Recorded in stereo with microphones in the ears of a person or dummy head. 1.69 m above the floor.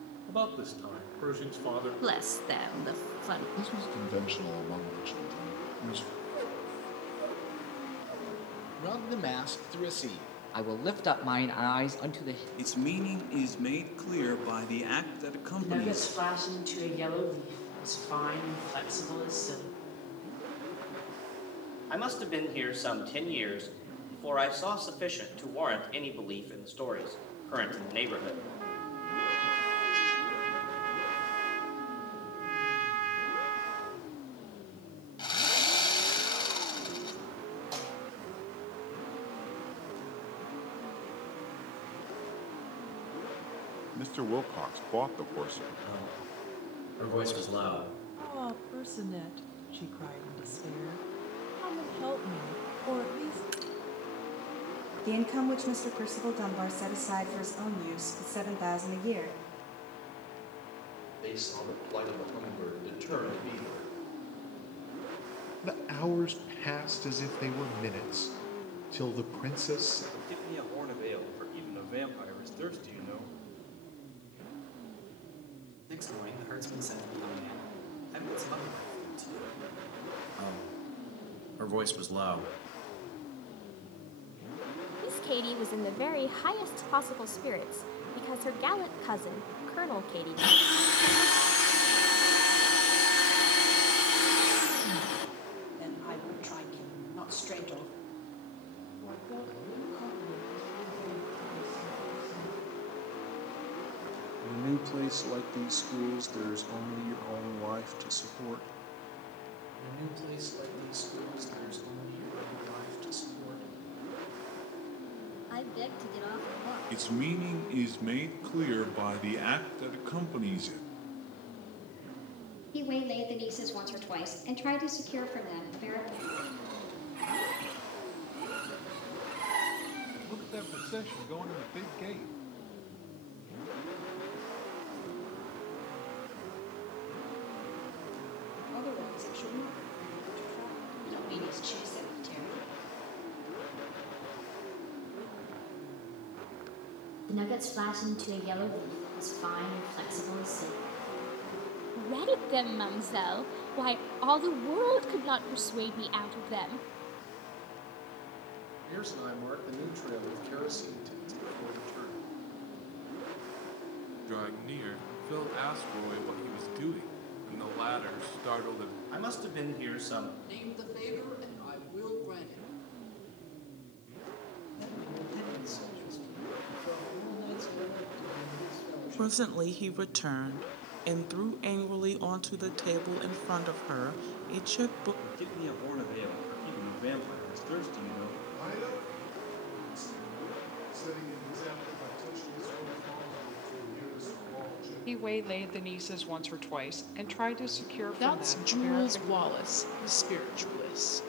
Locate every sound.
0.3 s a man speaking: 75° right (ahead or behind), 2 m
2.0 s a woman speaking: 70° right (ahead or behind), 0.9 m
3.6 s a man speaking: 30° left (ahead or behind), 2 m
6.2 s a squeak: 65° right (ahead or behind), 2.0 m
8.8 s a man speaking: 40° left (ahead or behind), 1.4 m
10.5 s a man speaking: 25° left (ahead or behind), 1.3 m
12.6 s a man speaking: 80° left, 1.6 m
15.6 s a woman speaking: 15° left (ahead or behind), 4.5 m
21.9 s a man speaking: 5° left (ahead or behind), 3 m
28.6 s a trumpet: 45° right (ahead or behind), 1.2 m
35.2 s sawing: 25° left (ahead or behind), 1.4 m
37.7 s tearing paper: 25° right (ahead or behind), 7 m
44.0 s a man speaking: 5° right (ahead or behind), 0.5 m
45.8 s a man speaking: 85° left, 5.5 m
48.2 s a woman speaking: 10° right (ahead or behind), 1.2 m
53.5 s dripping: 50° right (ahead or behind), 1.1 m
55.0 s a woman speaking: 20° right (ahead or behind), 3 m
61.2 s a man speaking: 30° left (ahead or behind), 7.5 m
65.6 s a man speaking: 15° left (ahead or behind), 1.4 m
70.1 s a man speaking: 50° right (ahead or behind), 2 m
75.9 s a man speaking: 70° right (ahead or behind), 3.5 m
80.4 s a man speaking: 75° right (ahead or behind), 1.7 m
85.0 s a woman speaking: 20° left (ahead or behind), 0.7 m
90.4 s a blender: 65° left (ahead or behind), 1.2 m
95.8 s a woman speaking: 15° left (ahead or behind), 4 m
99.0 s a woman speaking: 15° left (ahead or behind), 6.5 m
104.4 s a man speaking: 15° right (ahead or behind), 1.0 m
109.8 s a man speaking: 70° right (ahead or behind), 4.5 m
115.5 s a woman speaking: 70° left (ahead or behind), 2 m
116.9 s a man speaking: 45° right (ahead or behind), 1.3 m
122.7 s a woman speaking: 40° left (ahead or behind), 3.5 m
126.1 s a squeak: 50° right (ahead or behind), 3 m
130.2 s a man speaking: 5° left (ahead or behind), 0.9 m
138.7 s a woman speaking: 35° left (ahead or behind), 4 m
141.0 s a woman speaking: 30° left (ahead or behind), 8.5 m
147.3 s a woman speaking: 75° right (ahead or behind), 2.5 m
152.0 s a woman speaking: 20° right (ahead or behind), 0.5 m
158.8 s a man speaking: 80° right, 3 m
164.3 s a man speaking: 65° right (ahead or behind), 1.2 m
169.1 s a man speaking: 65° right (ahead or behind), 2.5 m
170.4 s a woman speaking: 75° left (ahead or behind), 4.5 m
174.8 s a man speaking: 70° left (ahead or behind), 6 m
179.2 s a woman speaking: 80° right, 0.6 m
185.2 s a man speaking: 85° left, 2.0 m
188.5 s a man speaking: 20° right (ahead or behind), 8.5 m
195.1 s a woman speaking: 5° left (ahead or behind), 1.1 m
198.2 s a woman speaking: 65° left (ahead or behind), 0.9 m